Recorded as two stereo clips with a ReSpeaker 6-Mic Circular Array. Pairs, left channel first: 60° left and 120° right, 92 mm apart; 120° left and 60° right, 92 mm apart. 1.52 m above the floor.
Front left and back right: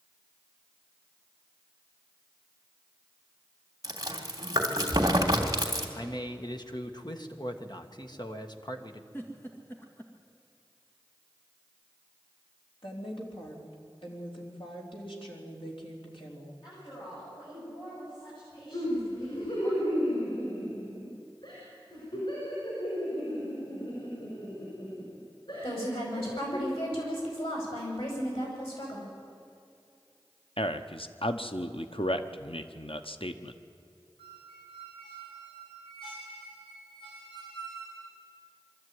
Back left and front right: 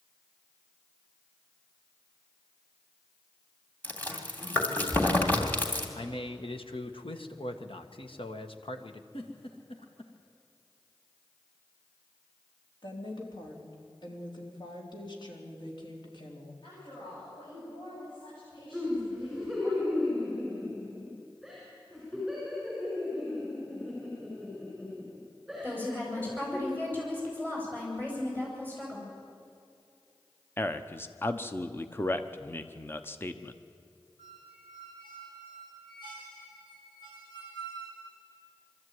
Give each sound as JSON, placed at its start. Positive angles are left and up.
{"t": 3.8, "sound": "chewing", "azimuth_deg": -170, "distance_m": 3.0}
{"t": 6.0, "sound": "a man speaking", "azimuth_deg": 100, "distance_m": 1.5}
{"t": 9.1, "sound": "a giggle", "azimuth_deg": 125, "distance_m": 2.5}
{"t": 12.8, "sound": "a woman speaking", "azimuth_deg": 85, "distance_m": 4.0}
{"t": 16.6, "sound": "a woman speaking", "azimuth_deg": 90, "distance_m": 10.0}
{"t": 18.7, "sound": "laughter", "azimuth_deg": 35, "distance_m": 6.0}
{"t": 25.6, "sound": "a woman speaking", "azimuth_deg": 50, "distance_m": 8.5}
{"t": 30.6, "sound": "a man speaking", "azimuth_deg": 55, "distance_m": 1.0}
{"t": 34.2, "sound": "a squeak", "azimuth_deg": 90, "distance_m": 5.0}